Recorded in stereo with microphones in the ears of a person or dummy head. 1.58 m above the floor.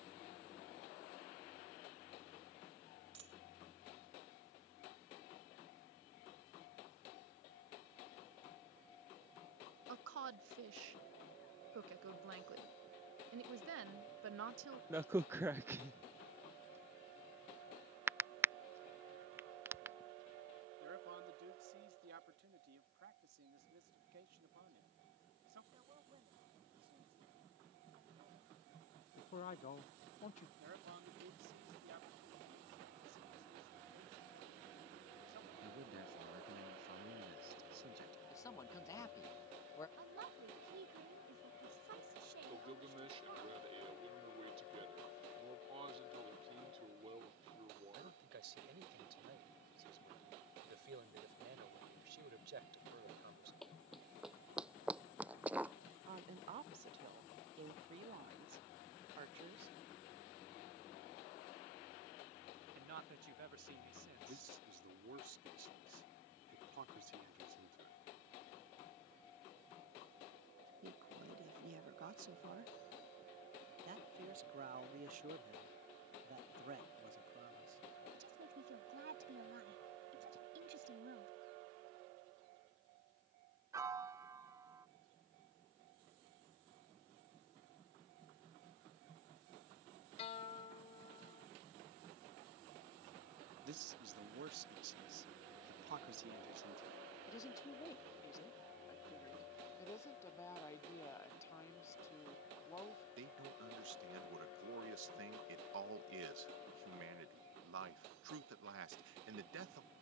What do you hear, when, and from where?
3.1 s a dropped coin: 40° right (ahead or behind)
9.9 s a woman speaking: 85° right
14.9 s a crack: 15° right (ahead or behind)
20.8 s a man speaking: 70° right (ahead or behind)
25.7 s a woman speaking: 35° right (ahead or behind)
29.2 s a man speaking: 50° left (ahead or behind)
30.6 s a man speaking: 80° right
35.6 s a man speaking: 60° right (ahead or behind)
38.3 s a man speaking: 25° left (ahead or behind)
40.0 s a woman speaking: 65° right (ahead or behind)
42.5 s a man speaking: 35° right (ahead or behind)
47.9 s a man speaking: 65° right (ahead or behind)
53.6 s running footsteps: 5° left (ahead or behind); by 55.7 s 10° right (ahead or behind)
56.1 s a woman speaking: 35° right (ahead or behind)
62.8 s a man speaking: 60° right (ahead or behind)
64.3 s a man speaking: 55° right (ahead or behind)
70.8 s a woman speaking: 55° right (ahead or behind)
73.8 s a man speaking: 45° right (ahead or behind)
78.1 s a woman speaking: 70° right (ahead or behind)
83.7 s a piano: 20° right (ahead or behind)
90.2 s a guitar: 40° left (ahead or behind)
93.6 s a man speaking: 65° right (ahead or behind)
97.3 s a woman speaking: 25° left (ahead or behind)
99.8 s a woman speaking: 20° left (ahead or behind)
103.2 s a man speaking: 90° right